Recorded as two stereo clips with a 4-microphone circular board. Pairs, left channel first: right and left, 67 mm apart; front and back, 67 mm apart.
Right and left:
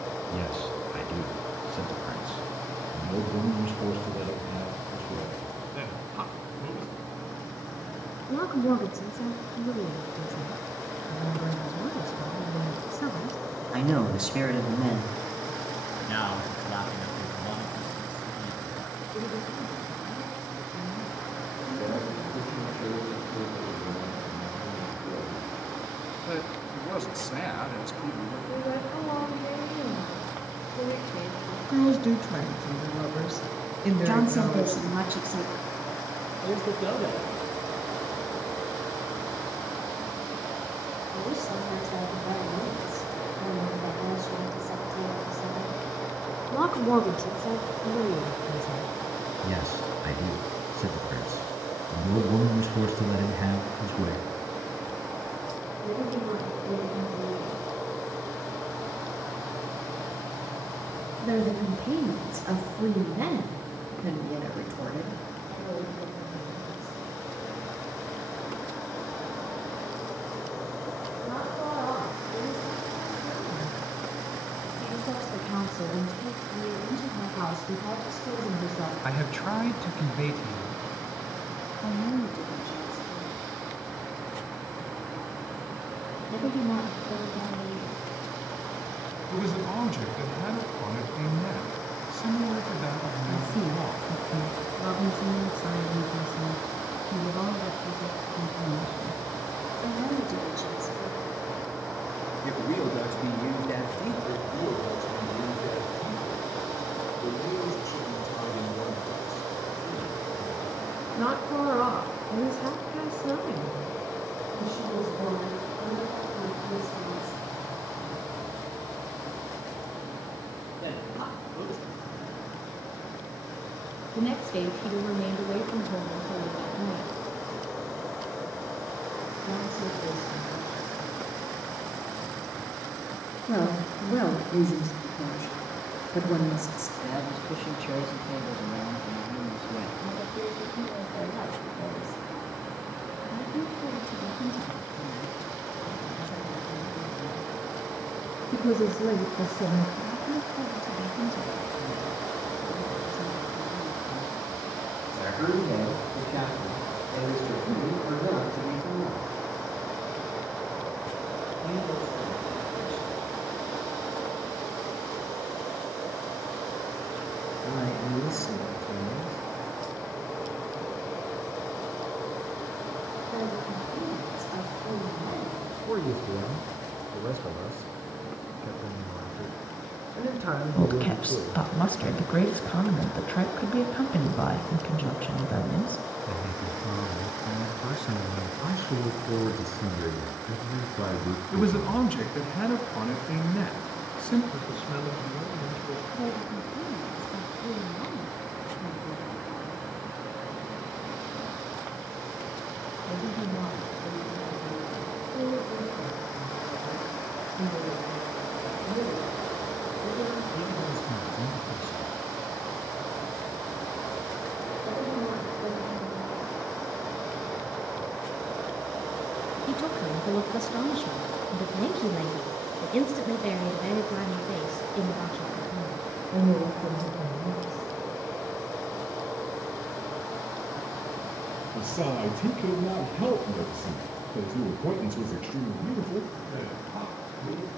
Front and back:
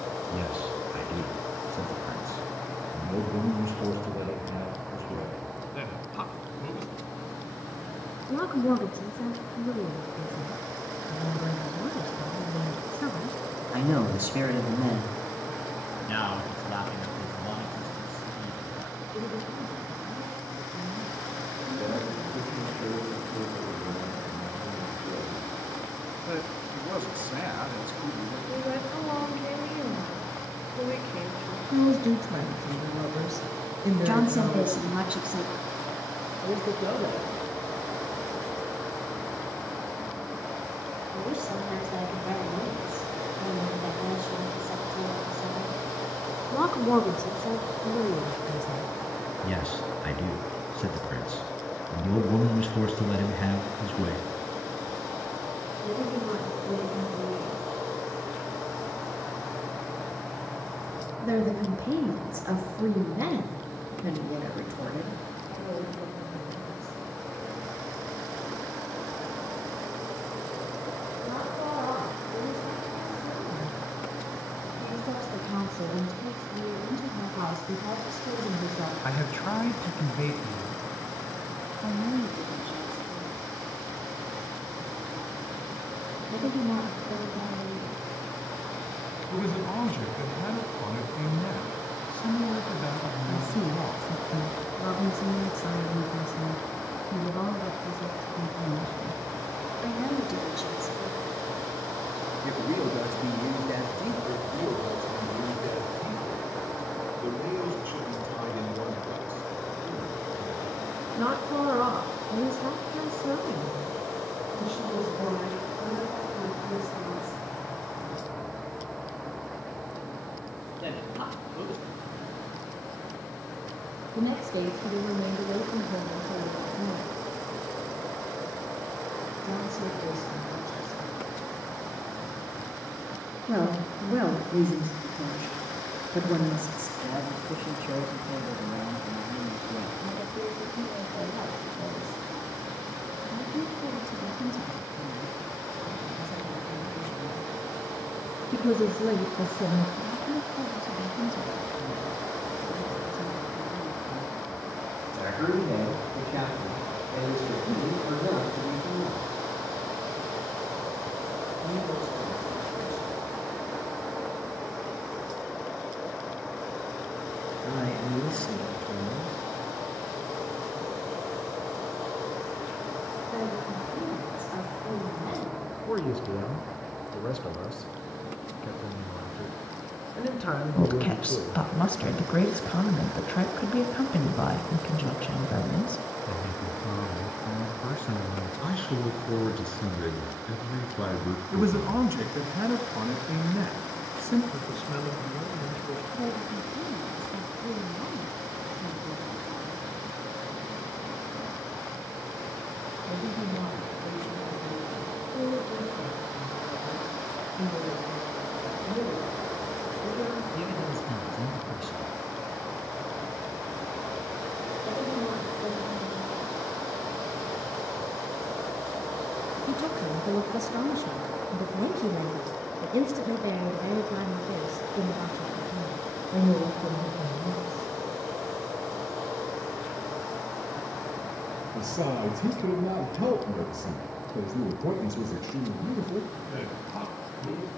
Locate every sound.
0.3 s a man speaking: 130° right, 1.5 m; by 5.4 s 140° left, 4.5 m
5.7 s a man speaking: 65° left, 1.6 m
8.3 s a woman speaking: 70° right, 1.8 m
13.7 s a man speaking: 155° left, 1.9 m
16.1 s a man speaking: 60° right, 1.3 m
19.1 s a man speaking: 160° left, 3 m
21.8 s a man speaking: 130° left, 7.5 m
26.3 s a man speaking: 170° right, 1.2 m
28.5 s a woman speaking: 105° right, 2.5 m
31.7 s a woman speaking: 175° left, 1.9 m
34.0 s a woman speaking: 120° left, 1.4 m
36.4 s a man speaking: 165° left, 4.5 m
41.1 s a woman speaking: 105° left, 4 m
46.5 s a woman speaking: 45° right, 1.0 m
49.4 s a man speaking: 70° left, 1.9 m
55.8 s a woman speaking: 90° left, 9.5 m
61.2 s a woman speaking: 130° left, 3 m
65.5 s a woman speaking: 135° left, 7.5 m
71.2 s a woman speaking: 170° left, 6 m
74.8 s a woman speaking: 170° left, 6 m
79.0 s a man speaking: 15° right, 1.1 m
81.8 s a woman speaking: 125° right, 1.8 m
86.3 s a woman speaking: 155° right, 4 m
89.3 s a man speaking: 15° left, 1.4 m
93.3 s a woman speaking: 45° left, 1.7 m
99.8 s a woman speaking: 95° left, 2 m
102.4 s a man speaking: 135° right, 2.5 m
104.3 s a man speaking: 125° right, 3 m
111.2 s a woman speaking: 150° left, 2.0 m
114.5 s a woman speaking: 100° left, 9.5 m
120.8 s a man speaking: 120° left, 4 m
124.2 s a woman speaking: 165° right, 3.5 m
129.4 s a woman speaking: 140° left, 5 m
133.5 s a woman speaking: 125° right, 3 m
137.0 s a man speaking: 170° left, 1.4 m
140.0 s a woman speaking: 170° left, 5 m
143.2 s a woman speaking: 140° right, 2 m
148.5 s a woman speaking: 65° right, 2 m
150.0 s a woman speaking: 120° left, 1.5 m
155.1 s a man speaking: 130° left, 6.5 m
161.6 s a man speaking: 160° right, 5.5 m
167.6 s a man speaking: 75° right, 2.5 m
173.3 s a woman speaking: 110° left, 7 m
175.8 s a man speaking: 75° left, 1.3 m
180.8 s a woman speaking: 50° right, 1.3 m
186.3 s a man speaking: 20° left, 1.1 m
188.6 s a man speaking: 70° left, 2.5 m
191.5 s a man speaking: 155° right, 1.4 m
194.5 s a woman speaking: 70° left, 1.3 m
196.1 s a woman speaking: 150° right, 1.5 m
203.1 s a woman speaking: 165° right, 4.5 m
205.3 s a woman speaking: 90° left, 2.5 m
210.5 s a man speaking: 85° right, 1.7 m
214.8 s a woman speaking: 100° left, 5 m
219.7 s a woman speaking: 170° right, 2.0 m
226.3 s a woman speaking: 85° left, 2 m
231.7 s a man speaking: 155° left, 3 m
236.5 s a man speaking: 95° left, 7.5 m